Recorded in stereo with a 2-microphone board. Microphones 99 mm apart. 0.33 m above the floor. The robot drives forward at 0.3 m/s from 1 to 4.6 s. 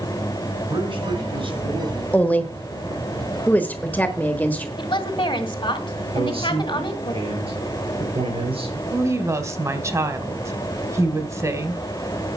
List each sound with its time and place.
0.7 s a man speaking: 60° right (ahead or behind), 3.5 m; by 2.0 s 65° right (ahead or behind), 3.5 m
2.1 s a woman speaking: 15° left (ahead or behind), 1.2 m
4.8 s a woman speaking: 55° left (ahead or behind), 1.9 m
6.1 s a man speaking: 70° right (ahead or behind), 6 m
8.9 s a woman speaking: 30° right (ahead or behind), 1.4 m